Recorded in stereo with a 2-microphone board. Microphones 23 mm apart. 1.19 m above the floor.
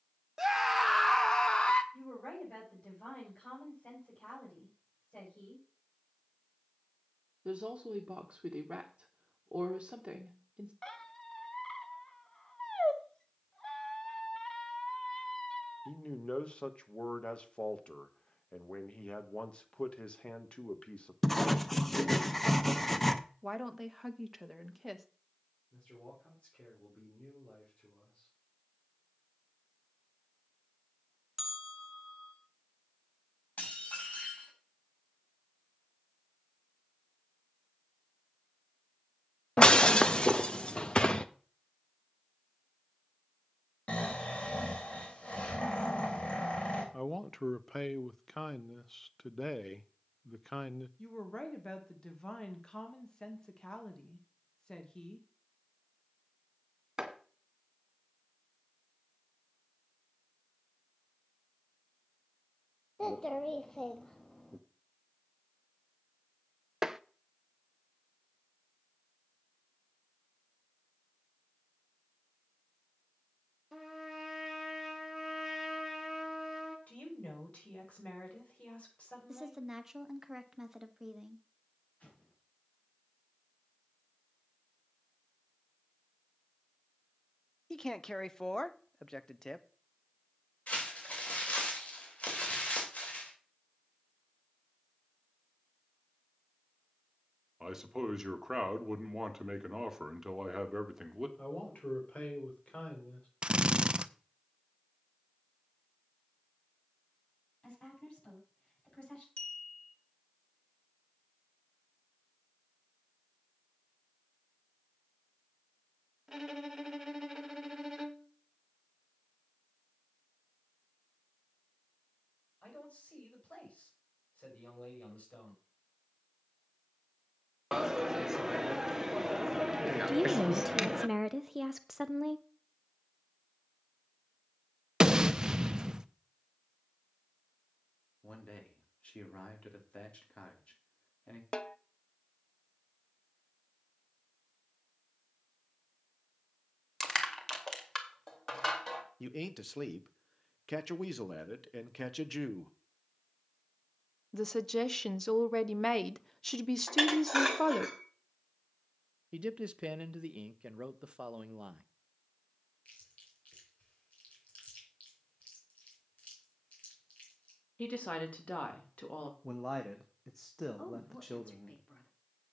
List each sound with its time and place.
0.4 s a scream: 20° right (ahead or behind), 1.1 m; by 1.8 s 40° left (ahead or behind), 1.1 m
1.9 s a woman speaking: 55° left (ahead or behind), 6.5 m
7.5 s a woman speaking: 40° right (ahead or behind), 1.2 m
10.8 s a squeak: 30° left (ahead or behind), 1.1 m
15.8 s a man speaking: 45° left (ahead or behind), 1.4 m
21.2 s writing: 10° left (ahead or behind), 0.8 m
23.4 s a woman speaking: centre (ahead or behind), 1.2 m
25.7 s a man speaking: 60° left (ahead or behind), 4 m
31.4 s a bell: 10° right (ahead or behind), 3.5 m
33.6 s dishes clattering: 85° left, 7 m
39.6 s breaking glass: 45° left (ahead or behind), 0.7 m
43.9 s snoring: 65° left (ahead or behind), 3 m
46.9 s a man speaking: 10° left (ahead or behind), 0.5 m
51.0 s a woman speaking: 30° left (ahead or behind), 1.7 m
57.0 s chopping: 30° right (ahead or behind), 2 m
63.0 s a child speaking: 35° left (ahead or behind), 0.8 m
66.8 s tapping: 15° right (ahead or behind), 0.5 m
73.7 s a trumpet: 5° left (ahead or behind), 2.5 m
76.9 s a woman speaking: 85° left, 6 m
79.3 s a woman speaking: 20° right (ahead or behind), 1.3 m
82.0 s an explosion: 85° left, 6 m
87.7 s a man speaking: 20° left (ahead or behind), 0.8 m
90.7 s crumpling: 80° left, 4.5 m
97.6 s a man speaking: 20° right (ahead or behind), 1.6 m
101.4 s a man speaking: 70° left (ahead or behind), 4.5 m
103.4 s a drill: 35° right (ahead or behind), 0.6 m
107.6 s a woman speaking: 55° left (ahead or behind), 7 m
109.4 s a clink: 50° left (ahead or behind), 1.4 m
116.3 s a violin: 10° right (ahead or behind), 1.3 m
122.6 s a man speaking: 70° left (ahead or behind), 5 m
127.7 s a dropped coin: 10° right (ahead or behind), 0.7 m
130.1 s a woman speaking: 10° right (ahead or behind), 0.5 m
135.0 s an explosion: 25° right (ahead or behind), 0.6 m
138.2 s a man speaking: 60° left (ahead or behind), 2.5 m
141.5 s a snare drum: 40° left (ahead or behind), 0.5 m
147.0 s crushing: 25° left (ahead or behind), 1.9 m
149.2 s a man speaking: 5° right (ahead or behind), 0.7 m
154.3 s a woman speaking: 10° left (ahead or behind), 0.6 m
156.9 s dishes clattering: 10° right (ahead or behind), 3.5 m
159.3 s a man speaking: 50° right (ahead or behind), 0.7 m
162.8 s chewing: 75° left (ahead or behind), 4 m
167.8 s a woman speaking: 75° left (ahead or behind), 2 m
169.4 s a man speaking: 15° left (ahead or behind), 1.1 m
170.8 s a woman speaking: 65° left (ahead or behind), 3 m